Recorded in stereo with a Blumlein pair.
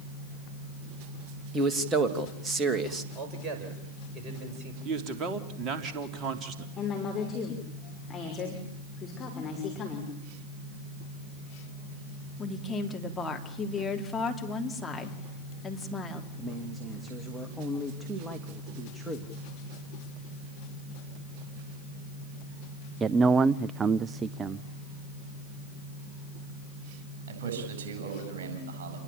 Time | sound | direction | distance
1.5 | a man speaking | 20° right | 2.5 m
3.1 | a man speaking | 25° right | 7.5 m
4.8 | a man speaking | 30° right | 3 m
6.8 | a woman speaking | 25° left | 6 m
12.4 | a woman speaking | 15° left | 3.5 m
16.4 | a man speaking | 10° right | 3 m
23.0 | a man speaking | 20° right | 0.7 m
27.3 | a man speaking | 55° right | 8 m